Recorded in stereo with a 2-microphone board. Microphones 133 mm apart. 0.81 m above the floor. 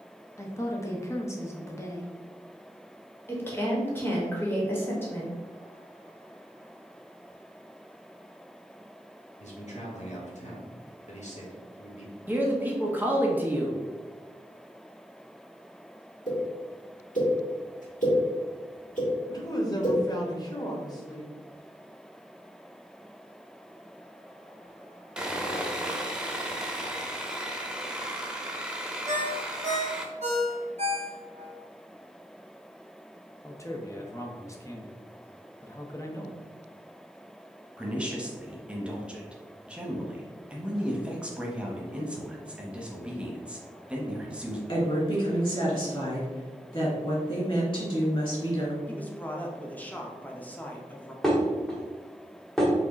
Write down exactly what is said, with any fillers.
I thought of the occurrences of the day. It can, can create a sentiment. He's been traveling out of town, but he said, hear the people calling to you. Who has ever found a cure on this thing? Alteria is wrong in his standard. But how could I know? Perniciously indulgent, generally, and when the effects break out in insolence and disobedience, then there ensues Edward becoming satisfied that what they meant to do must be done. He was brought up with a shock by the sight of her.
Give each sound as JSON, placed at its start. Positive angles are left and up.
{"t": 0.4, "sound": "a woman speaking", "side_deg": 20, "distance_m": 0.6}
{"t": 3.3, "sound": "a woman speaking", "side_deg": 15, "distance_m": 1.4}
{"t": 9.4, "sound": "a man speaking", "side_deg": 55, "distance_m": 1.3}
{"t": 12.3, "sound": "a man speaking", "side_deg": -15, "distance_m": 0.6}
{"t": 16.3, "sound": "a pop", "side_deg": 70, "distance_m": 1.8}
{"t": 19.3, "sound": "a woman speaking", "side_deg": 30, "distance_m": 0.9}
{"t": 25.2, "sound": "sawing", "side_deg": -5, "distance_m": 0.5}
{"t": 29.1, "sound": "a ringtone", "side_deg": -55, "distance_m": 1.3}
{"t": 33.4, "sound": "a man speaking", "side_deg": 20, "distance_m": 0.6}
{"t": 37.8, "sound": "a woman speaking", "side_deg": -10, "distance_m": 0.9}
{"t": 44.7, "sound": "a woman speaking", "side_deg": 35, "distance_m": 2.0}
{"t": 48.9, "sound": "a man speaking", "side_deg": 10, "distance_m": 0.6}
{"t": 51.2, "sound": "dishes clattering", "side_deg": 0, "distance_m": 1.2}